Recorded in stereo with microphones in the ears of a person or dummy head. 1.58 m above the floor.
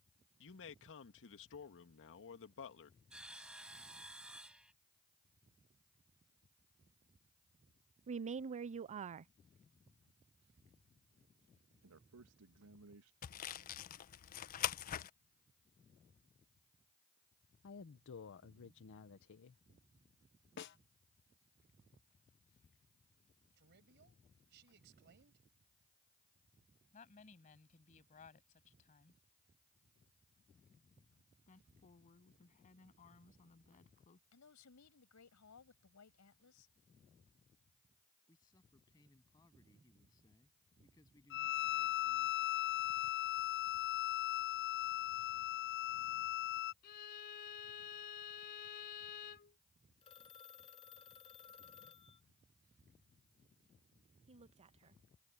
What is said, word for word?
You may come to the storeroom now, or the butler. Remain where you are. In our first examination. I adore originality. Trivial? She exclaimed. Not many men can be abroad at such a time. Bent forward with her head and arms on the bed close. And those who meet in the great hall with the white atlas? We suffer pain and poverty, he would say, because we do not pray to the He looked at her.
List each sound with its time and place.
0.4 s a man speaking: 70° left (ahead or behind)
3.1 s sawing: 5° right (ahead or behind)
8.1 s a woman speaking: 35° right (ahead or behind)
11.8 s a man speaking: 85° right
13.2 s sawing: 45° left (ahead or behind)
17.6 s a woman speaking: 65° left (ahead or behind)
20.6 s a snare drum: 55° left (ahead or behind)
23.6 s a man speaking: 60° right (ahead or behind)
26.9 s a woman speaking: 40° left (ahead or behind)
31.5 s a woman speaking: 40° left (ahead or behind)
34.3 s a man speaking: 80° left
38.3 s a man speaking: 20° left (ahead or behind)
41.3 s a violin: 55° left (ahead or behind)
46.8 s a violin: 55° left (ahead or behind)
50.0 s a phone ringing: 30° left (ahead or behind)
54.3 s a woman speaking: 35° right (ahead or behind)